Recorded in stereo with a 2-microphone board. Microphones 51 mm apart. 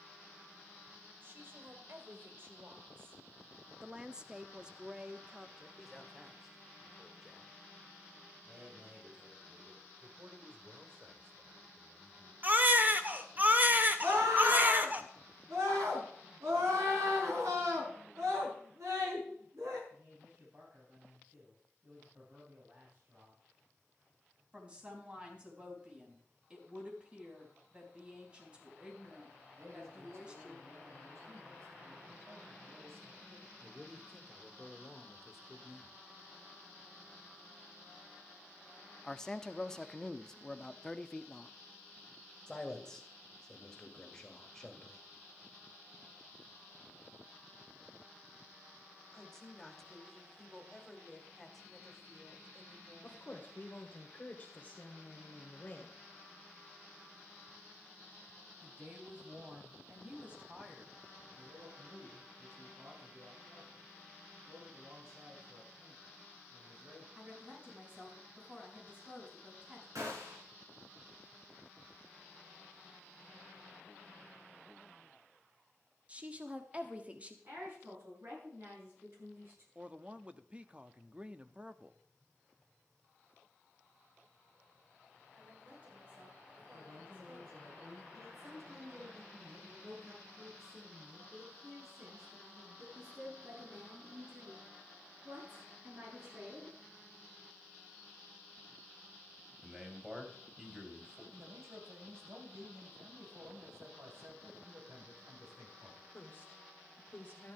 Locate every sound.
1.2 s a woman speaking: 45° right (ahead or behind), 2 m
3.8 s a woman speaking: 15° right (ahead or behind), 0.7 m
5.6 s a man speaking: 5° right (ahead or behind), 2.5 m
8.4 s a man speaking: 30° right (ahead or behind), 3.5 m
10.0 s a man speaking: 45° right (ahead or behind), 2.5 m
12.4 s a baby crying: 35° right (ahead or behind), 1.1 m
14.0 s a scream: 75° right (ahead or behind), 5.5 m
19.9 s a man speaking: 40° right (ahead or behind), 4.5 m
24.5 s a woman speaking: 20° right (ahead or behind), 4 m
29.6 s a man speaking: 65° right (ahead or behind), 4.5 m
33.6 s a man speaking: 5° right (ahead or behind), 2 m
39.0 s a man speaking: 15° left (ahead or behind), 0.6 m
42.5 s a man speaking: 15° left (ahead or behind), 2.5 m
49.1 s a woman speaking: 5° left (ahead or behind), 2 m
53.0 s a woman speaking: 25° left (ahead or behind), 1.9 m
58.6 s a woman speaking: 30° right (ahead or behind), 3 m
61.4 s a man speaking: 55° right (ahead or behind), 7 m
67.2 s a woman speaking: 35° right (ahead or behind), 5.5 m
70.0 s a gunshot: 85° right, 3.5 m
76.1 s a woman speaking: 25° right (ahead or behind), 1.1 m
77.5 s a woman speaking: 55° right (ahead or behind), 8.5 m
79.8 s a man speaking: 20° right (ahead or behind), 0.6 m
85.3 s a woman speaking: 40° right (ahead or behind), 9 m
86.7 s a woman speaking: 70° right (ahead or behind), 9 m
88.1 s a woman speaking: 80° right, 8 m
93.0 s a woman speaking: 50° right (ahead or behind), 7 m
99.6 s a man speaking: 15° right (ahead or behind), 3 m
101.3 s a man speaking: 55° right (ahead or behind), 4 m
106.1 s a woman speaking: 30° left (ahead or behind), 1.5 m